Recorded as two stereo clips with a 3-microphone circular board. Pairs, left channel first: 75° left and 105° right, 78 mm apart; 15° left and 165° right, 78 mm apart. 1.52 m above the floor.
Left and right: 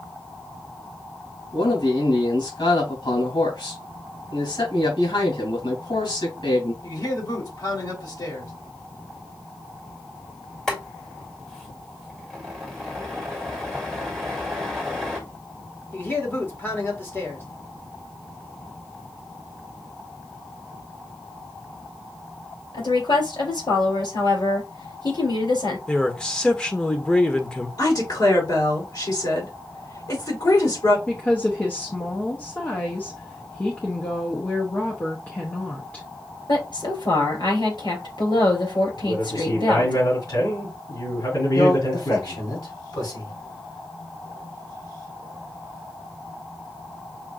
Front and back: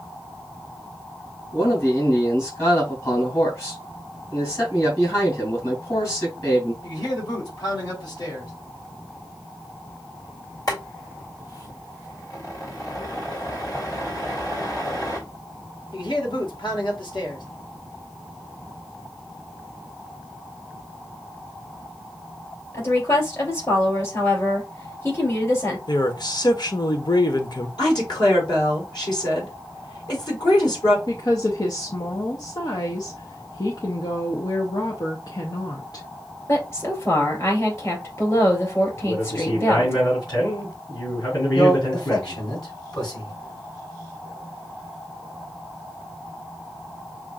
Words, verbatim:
One of the Indians got up upon a horse, and they set me up behind him with my poor sick babe. You could hear the boots pounding up the stairs. You could hear the boots pounding up the stairs. At the request of his followers, however, he commuted the sentence. They are exceptionally brave and com- I declare, Belle, she said, it's the greatest rock. Because of his small size, he can go where Robert cannot. But so far, I had kept below the fourteenth Street belt. Nine men out of ten. You happen to be You're the tenth man. Affectionate pussy.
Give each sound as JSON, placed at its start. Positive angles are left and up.
{"t": 1.5, "sound": "a man speaking", "azimuth_deg": 55, "distance_m": 3.0}
{"t": 6.8, "sound": "a man speaking", "azimuth_deg": 40, "distance_m": 3.5}
{"t": 10.7, "sound": "boiling", "azimuth_deg": -5, "distance_m": 1.8}
{"t": 15.9, "sound": "a man speaking", "azimuth_deg": 15, "distance_m": 1.7}
{"t": 22.7, "sound": "a woman speaking", "azimuth_deg": 65, "distance_m": 3.0}
{"t": 25.9, "sound": "a man speaking", "azimuth_deg": -5, "distance_m": 0.8}
{"t": 27.8, "sound": "a woman speaking", "azimuth_deg": 35, "distance_m": 3.0}
{"t": 31.1, "sound": "a woman speaking", "azimuth_deg": 5, "distance_m": 0.8}
{"t": 36.5, "sound": "a woman speaking", "azimuth_deg": 60, "distance_m": 3.0}
{"t": 39.0, "sound": "a man speaking", "azimuth_deg": 35, "distance_m": 4.0}
{"t": 41.5, "sound": "a man speaking", "azimuth_deg": 40, "distance_m": 3.0}